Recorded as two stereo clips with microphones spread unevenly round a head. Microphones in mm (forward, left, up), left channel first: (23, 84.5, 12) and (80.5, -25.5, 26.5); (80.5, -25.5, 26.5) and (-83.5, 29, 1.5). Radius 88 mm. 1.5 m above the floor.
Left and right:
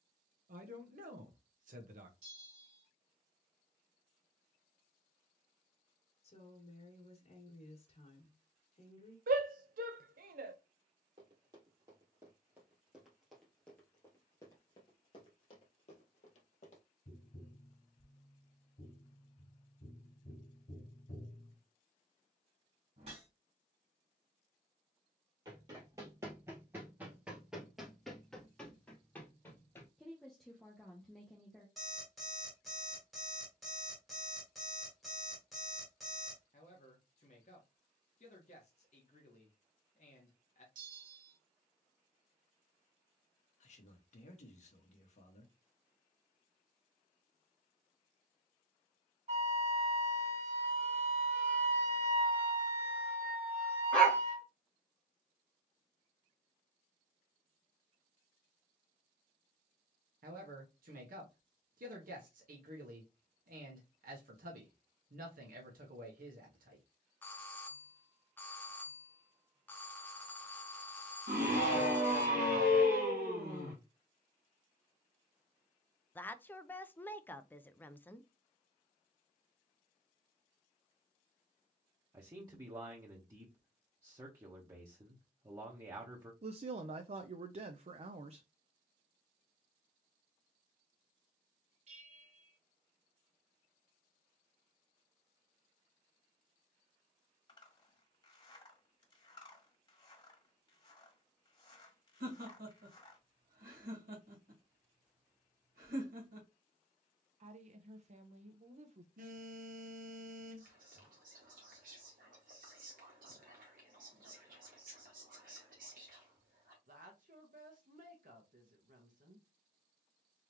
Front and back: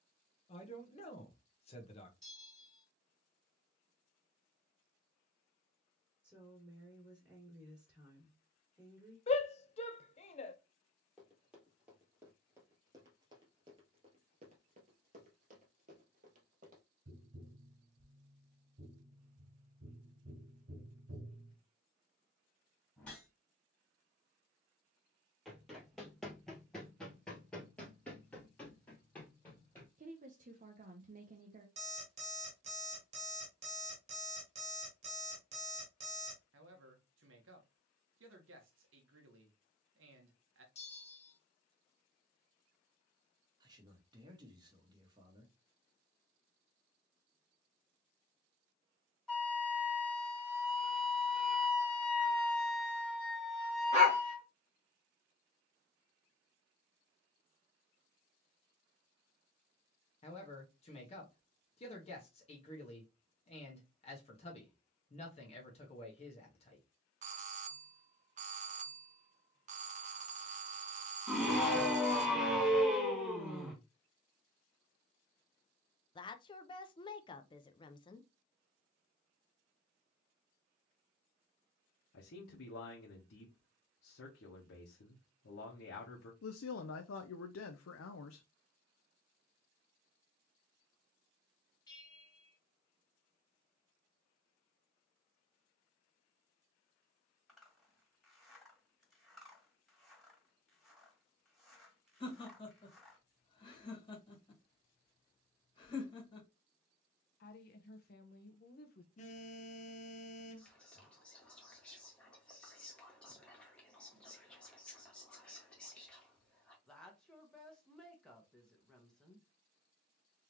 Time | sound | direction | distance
0.5 | a man speaking | 70° right | 1.1 m
2.2 | a bell | 100° right | 2 m
6.2 | a woman speaking | 80° left | 1.7 m
9.3 | a shout | 75° right | 0.6 m
11.2 | running footsteps | 105° right | 2 m
17.1 | tapping | 150° left | 2 m
23.0 | a whoosh | 95° right | 2.5 m
25.4 | running footsteps | 100° right | 1.9 m
30.0 | a woman speaking | 155° right | 0.7 m
31.8 | an alarm clock | 150° right | 1.6 m
36.5 | a man speaking | 165° left | 1.3 m
40.8 | a bell | 75° right | 0.8 m
43.6 | a man speaking | 95° left | 1.3 m
49.3 | a flute | 100° right | 2.5 m
53.9 | a dog barking | 155° right | 1.4 m
60.2 | a man speaking | 75° right | 1.2 m
67.2 | a doorbell | 175° right | 0.5 m
71.3 | a scream | 105° right | 2 m
76.2 | a woman speaking | 40° left | 0.5 m
82.1 | a man speaking | 5° right | 1.0 m
86.4 | a woman speaking | 25° right | 0.5 m
91.9 | a bell | 80° right | 1.0 m
97.5 | a zipper | 70° left | 1.8 m
102.2 | laughter | 80° right | 1.7 m
107.4 | a woman speaking | 45° right | 0.9 m
109.2 | a phone buzzing | 70° right | 0.8 m
110.6 | whispering | 100° right | 1.7 m
116.9 | a woman speaking | 105° right | 1.2 m